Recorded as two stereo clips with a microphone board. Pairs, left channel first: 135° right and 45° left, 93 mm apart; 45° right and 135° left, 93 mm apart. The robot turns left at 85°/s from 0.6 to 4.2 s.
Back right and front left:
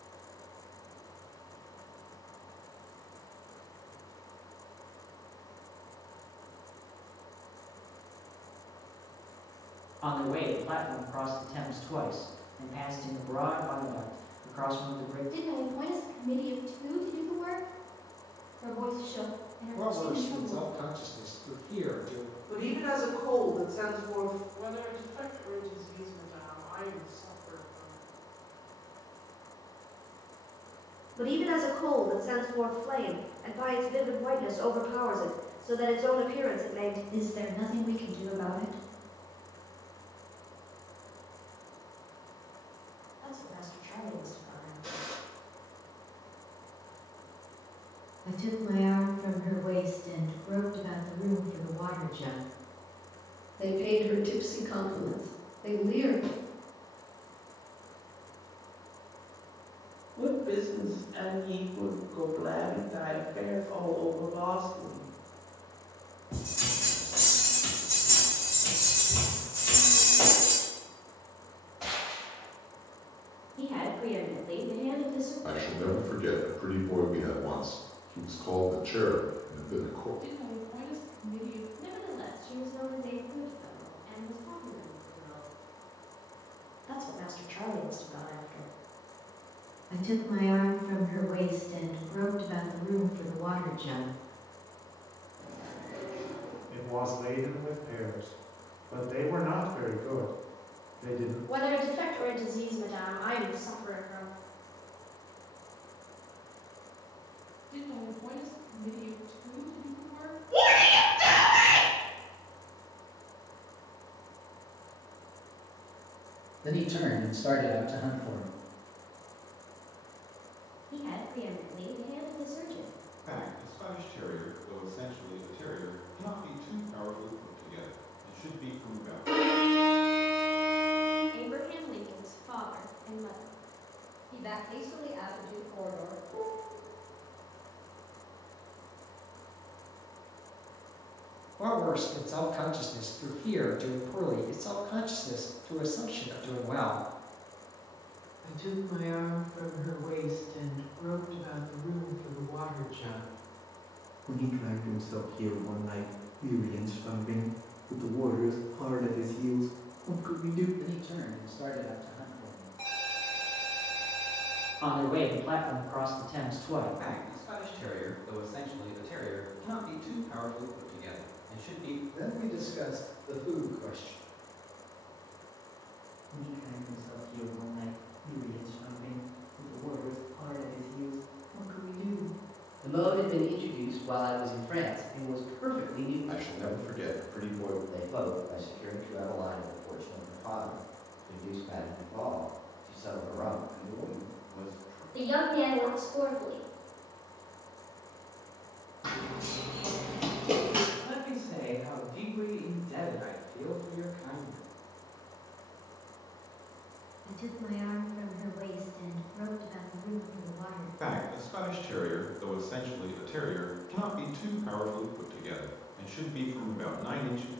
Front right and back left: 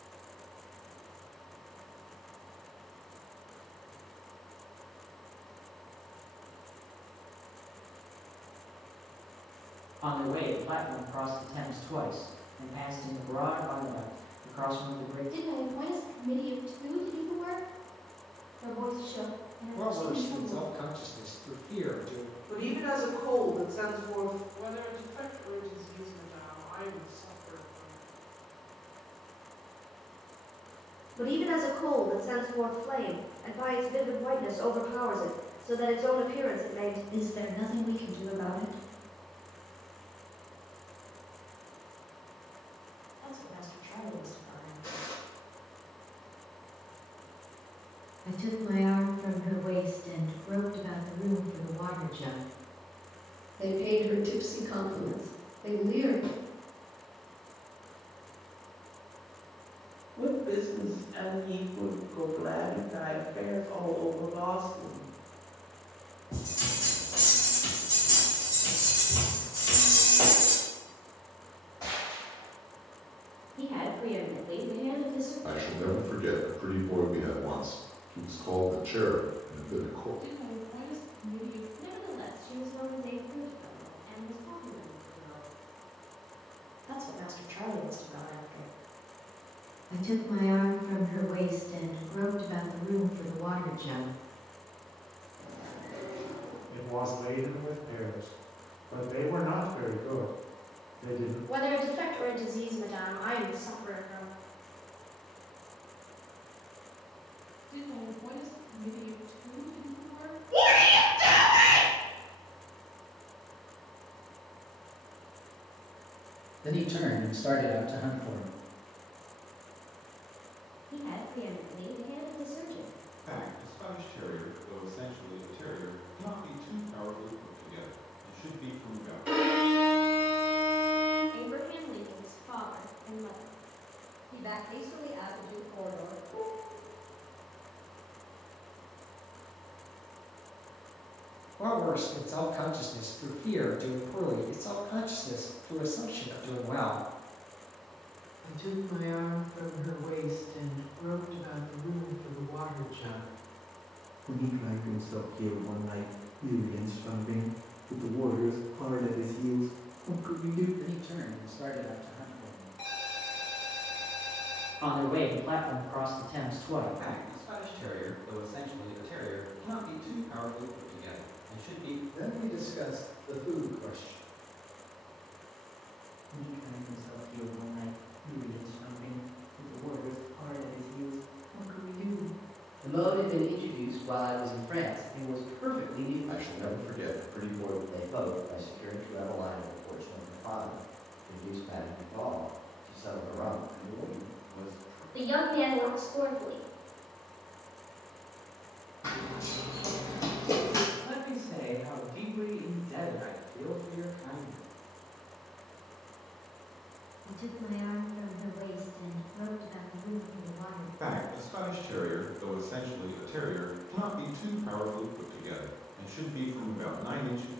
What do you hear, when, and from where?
10.0 s a man speaking: 140° left, 0.8 m
15.3 s a woman speaking: 165° right, 1.3 m
19.8 s a man speaking: 35° left, 0.8 m
22.5 s a woman speaking: 95° right, 1.6 m
24.5 s a woman speaking: 5° right, 1.4 m
31.2 s a woman speaking: 50° right, 1.0 m
37.1 s a woman speaking: 90° right, 0.7 m
43.2 s a woman speaking: 90° right, 1.8 m
44.8 s a gunshot: 60° right, 1.0 m
48.2 s a woman speaking: 110° right, 0.7 m
53.6 s a woman speaking: 165° left, 0.8 m
56.2 s a snare drum: 40° right, 0.5 m
60.2 s a woman speaking: 100° right, 1.8 m
66.3 s a bell: 80° right, 0.9 m
71.8 s a gunshot: 40° right, 1.5 m
73.6 s a woman speaking: 155° left, 0.7 m
75.4 s a man speaking: 165° left, 0.6 m
80.2 s a woman speaking: 20° right, 1.4 m
81.8 s a woman speaking: 70° right, 0.9 m
86.9 s a woman speaking: 165° left, 0.6 m
89.9 s a woman speaking: 75° right, 0.8 m
95.4 s chewing: 45° left, 1.2 m
96.7 s a man speaking: 15° right, 0.8 m
101.5 s a woman speaking: 120° right, 1.4 m
107.7 s a woman speaking: 75° right, 0.9 m
110.5 s a shout: 100° left, 0.9 m
116.6 s a man speaking: 115° right, 0.9 m
120.9 s a woman speaking: 85° right, 0.6 m
123.3 s a man speaking: 125° right, 0.9 m
129.2 s a violin: 70° left, 0.9 m
131.3 s a woman speaking: 35° right, 0.5 m
134.3 s a woman speaking: 140° left, 1.2 m
136.3 s a piano: 150° right, 1.7 m
141.6 s a man speaking: 65° right, 0.6 m
148.4 s a woman speaking: 95° right, 1.4 m
154.3 s a man speaking: 135° left, 1.2 m
160.8 s a man speaking: 130° right, 1.5 m
162.8 s a ringtone: 90° right, 1.6 m
164.8 s a man speaking: 10° right, 1.1 m
167.0 s a man speaking: 175° left, 1.0 m
172.1 s a man speaking: 20° right, 1.3 m
176.3 s a man speaking: 135° right, 1.6 m
182.8 s a man speaking: straight behind, 1.0 m
186.3 s a man speaking: 140° left, 0.6 m
187.9 s a man speaking: 95° right, 1.4 m
193.7 s a man speaking: 95° right, 1.8 m
195.1 s a woman speaking: 105° right, 1.6 m
199.0 s running footsteps: 100° right, 1.0 m; by 200.9 s 5° right, 0.7 m
201.0 s a man speaking: 105° right, 1.6 m
207.2 s a woman speaking: 70° right, 0.6 m
211.0 s a man speaking: 145° left, 0.6 m